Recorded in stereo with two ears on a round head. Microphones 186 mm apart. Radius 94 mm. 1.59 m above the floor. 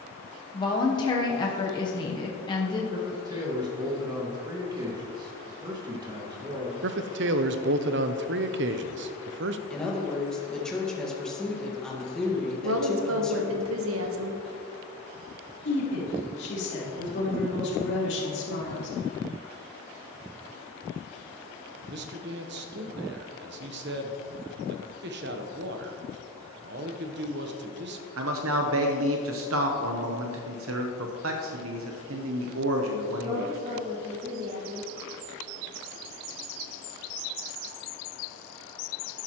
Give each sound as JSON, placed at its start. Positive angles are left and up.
{"t": 0.5, "sound": "a woman speaking", "side_deg": 20, "distance_m": 1.0}
{"t": 2.9, "sound": "a man speaking", "side_deg": -20, "distance_m": 1.9}
{"t": 6.8, "sound": "a man speaking", "side_deg": -60, "distance_m": 0.6}
{"t": 9.7, "sound": "a woman speaking", "side_deg": 5, "distance_m": 1.8}
{"t": 12.6, "sound": "a woman speaking", "side_deg": -75, "distance_m": 1.2}
{"t": 15.7, "sound": "a woman speaking", "side_deg": 55, "distance_m": 3.0}
{"t": 21.9, "sound": "a man speaking", "side_deg": -55, "distance_m": 1.0}
{"t": 28.2, "sound": "a man speaking", "side_deg": -75, "distance_m": 0.8}
{"t": 33.2, "sound": "a woman speaking", "side_deg": -30, "distance_m": 1.6}